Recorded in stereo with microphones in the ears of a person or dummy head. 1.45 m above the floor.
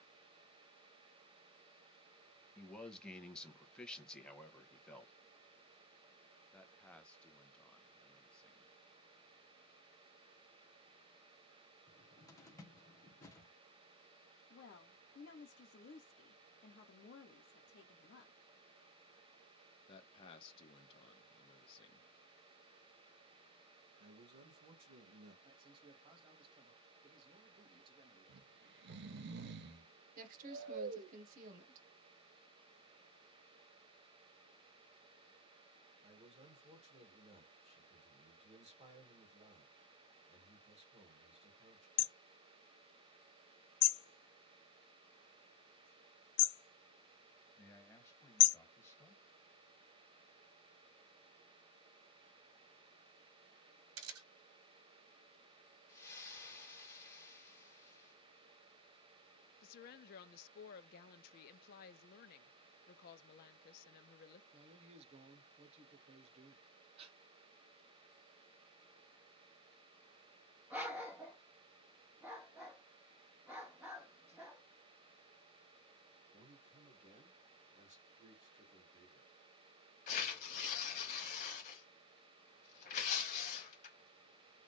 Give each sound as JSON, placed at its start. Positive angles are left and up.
{"t": 2.5, "sound": "a man speaking", "side_deg": 5, "distance_m": 1.0}
{"t": 6.5, "sound": "a man speaking", "side_deg": 10, "distance_m": 0.5}
{"t": 11.9, "sound": "a cupboard door", "side_deg": 15, "distance_m": 1.2}
{"t": 14.5, "sound": "a woman speaking", "side_deg": 55, "distance_m": 0.8}
{"t": 19.9, "sound": "a man speaking", "side_deg": 30, "distance_m": 0.7}
{"t": 24.0, "sound": "a man speaking", "side_deg": -45, "distance_m": 1.5}
{"t": 25.4, "sound": "a man speaking", "side_deg": -25, "distance_m": 1.5}
{"t": 28.3, "sound": "snoring", "side_deg": -55, "distance_m": 0.5}
{"t": 30.2, "sound": "a woman speaking", "side_deg": -45, "distance_m": 1.1}
{"t": 36.0, "sound": "a man speaking", "side_deg": -30, "distance_m": 1.8}
{"t": 42.0, "sound": "hammering", "side_deg": 70, "distance_m": 0.7}
{"t": 47.6, "sound": "a man speaking", "side_deg": 15, "distance_m": 2.0}
{"t": 54.0, "sound": "a camera shutter", "side_deg": -70, "distance_m": 1.0}
{"t": 55.9, "sound": "a splash", "side_deg": 20, "distance_m": 1.5}
{"t": 59.6, "sound": "a woman speaking", "side_deg": 50, "distance_m": 0.5}
{"t": 64.5, "sound": "a man speaking", "side_deg": -35, "distance_m": 0.9}
{"t": 67.0, "sound": "breathing", "side_deg": -30, "distance_m": 0.9}
{"t": 70.7, "sound": "a dog barking", "side_deg": -5, "distance_m": 1.6}
{"t": 76.3, "sound": "a man speaking", "side_deg": -35, "distance_m": 1.8}
{"t": 80.1, "sound": "tearing paper", "side_deg": 45, "distance_m": 1.6}